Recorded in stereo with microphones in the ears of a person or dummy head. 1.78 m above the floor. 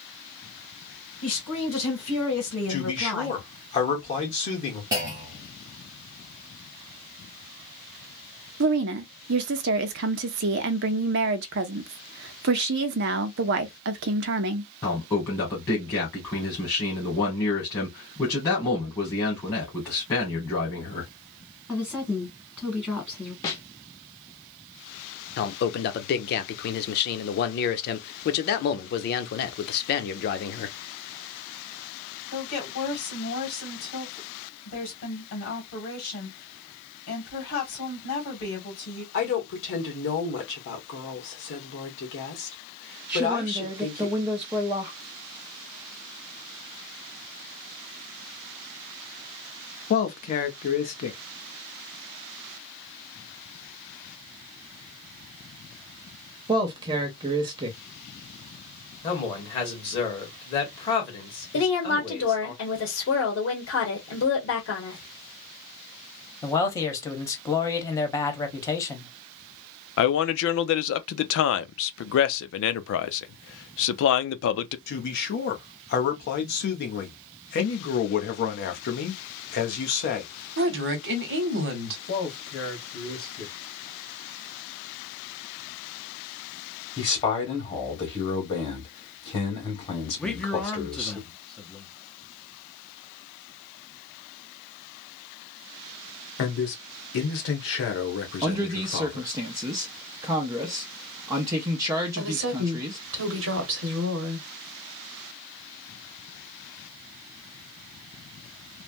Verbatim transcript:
He screamed at him furiously in reply. To be sure, I replied soothingly. Florina, your sister is come to see and bring you marriage presents, for she is now the wife of King Charming. Tom opened up a big gap between his machine and the one nearest him, which at that moment was the Antoinette with the Spaniard driving her. Of a sudden, Toby drops his... Tom opened up a big gap between his machine and the one nearest him, which at that moment was the Antoinette with the Spaniard driving her. It'll get worse and worse until there's been an operation, and perhaps we'll never be able to use... I don't pretend to know much about girls, said Lord de Guest. She but wondered I if the windows were locked. Twelfth characteristic. Twelfth characteristic. Someone has observed that Providence Sitting unlocked a door, and with a swirl the wind caught it and blew it back on us. The wealthier students gloried in their bad reputation. I want a journal that is up to the times, progressive and enterprising, supplying the public to... To be sure, I replied soothingly. Any girl would have run after me, as you say. Frederick in England. Twelfth characteristic. He spied in Hall the hero band, kin and clansmen clusters. And this indistinct shadow represented Under these father. circumstances, Congress, on taking charge of these sudden, countries... Toby drops his roar.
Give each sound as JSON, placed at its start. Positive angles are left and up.
{"t": 1.2, "sound": "a woman speaking", "side_deg": 70, "distance_m": 2.0}
{"t": 2.7, "sound": "a man speaking", "side_deg": 35, "distance_m": 1.4}
{"t": 4.9, "sound": "a clunk", "side_deg": -20, "distance_m": 0.6}
{"t": 8.6, "sound": "a woman speaking", "side_deg": -65, "distance_m": 0.5}
{"t": 14.8, "sound": "a man speaking", "side_deg": 15, "distance_m": 1.3}
{"t": 21.7, "sound": "a woman speaking", "side_deg": 5, "distance_m": 1.4}
{"t": 23.4, "sound": "a snare drum", "side_deg": 20, "distance_m": 0.8}
{"t": 25.4, "sound": "a man speaking", "side_deg": 60, "distance_m": 0.7}
{"t": 32.3, "sound": "a woman speaking", "side_deg": 65, "distance_m": 2.0}
{"t": 39.1, "sound": "a woman speaking", "side_deg": 65, "distance_m": 1.4}
{"t": 43.1, "sound": "a woman speaking", "side_deg": -15, "distance_m": 0.6}
{"t": 49.9, "sound": "a man speaking", "side_deg": 45, "distance_m": 0.8}
{"t": 56.5, "sound": "a man speaking", "side_deg": -30, "distance_m": 1.0}
{"t": 59.0, "sound": "a man speaking", "side_deg": 25, "distance_m": 1.5}
{"t": 61.5, "sound": "a woman speaking", "side_deg": 70, "distance_m": 1.4}
{"t": 66.4, "sound": "a man speaking", "side_deg": 15, "distance_m": 1.0}
{"t": 70.0, "sound": "a man speaking", "side_deg": 80, "distance_m": 0.5}
{"t": 74.9, "sound": "a man speaking", "side_deg": 55, "distance_m": 0.9}
{"t": 80.6, "sound": "a woman speaking", "side_deg": -70, "distance_m": 1.0}
{"t": 82.1, "sound": "a man speaking", "side_deg": 75, "distance_m": 1.6}
{"t": 87.0, "sound": "a man speaking", "side_deg": 30, "distance_m": 1.7}
{"t": 90.2, "sound": "a man speaking", "side_deg": 5, "distance_m": 0.6}
{"t": 96.4, "sound": "a man speaking", "side_deg": 65, "distance_m": 1.2}
{"t": 98.4, "sound": "a man speaking", "side_deg": -20, "distance_m": 0.6}
{"t": 102.2, "sound": "a woman speaking", "side_deg": -80, "distance_m": 1.0}